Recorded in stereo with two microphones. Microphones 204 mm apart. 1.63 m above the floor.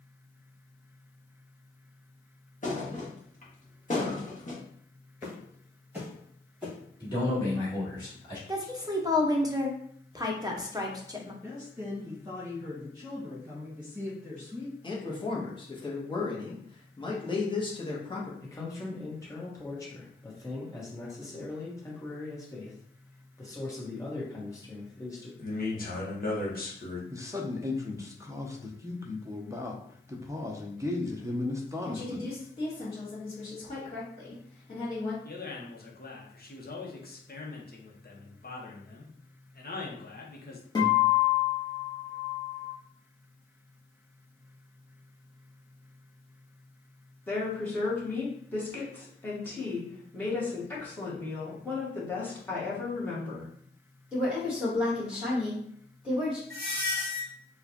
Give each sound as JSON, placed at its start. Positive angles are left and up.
{"t": 2.6, "sound": "a thud", "side_deg": 40, "distance_m": 1.1}
{"t": 5.2, "sound": "footsteps", "side_deg": -10, "distance_m": 1.6}
{"t": 7.0, "sound": "a man speaking", "side_deg": 20, "distance_m": 2.0}
{"t": 8.5, "sound": "a woman speaking", "side_deg": -20, "distance_m": 0.7}
{"t": 11.4, "sound": "a woman speaking", "side_deg": -20, "distance_m": 1.5}
{"t": 14.8, "sound": "a man speaking", "side_deg": 25, "distance_m": 1.0}
{"t": 18.4, "sound": "a man speaking", "side_deg": 15, "distance_m": 1.2}
{"t": 25.4, "sound": "a man speaking", "side_deg": 45, "distance_m": 0.9}
{"t": 27.1, "sound": "a man speaking", "side_deg": -15, "distance_m": 0.6}
{"t": 31.9, "sound": "a woman speaking", "side_deg": 30, "distance_m": 1.7}
{"t": 35.2, "sound": "a man speaking", "side_deg": 50, "distance_m": 0.8}
{"t": 40.8, "sound": "a guitar", "side_deg": 20, "distance_m": 1.1}
{"t": 47.3, "sound": "a woman speaking", "side_deg": 10, "distance_m": 1.3}
{"t": 54.1, "sound": "a woman speaking", "side_deg": -5, "distance_m": 1.4}
{"t": 56.5, "sound": "a squeak", "side_deg": -50, "distance_m": 0.9}